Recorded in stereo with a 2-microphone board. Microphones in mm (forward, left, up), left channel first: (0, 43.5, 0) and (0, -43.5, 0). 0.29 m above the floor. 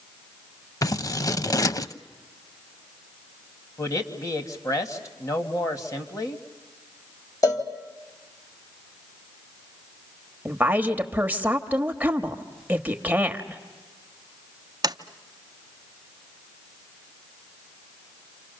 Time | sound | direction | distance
0.8 | scissors | 45° left (ahead or behind) | 0.6 m
3.8 | a man speaking | 40° left (ahead or behind) | 1.9 m
7.4 | a cowbell | 40° left (ahead or behind) | 1.6 m
10.4 | a woman speaking | 20° right (ahead or behind) | 1.0 m
14.8 | a sliding door | 45° right (ahead or behind) | 0.5 m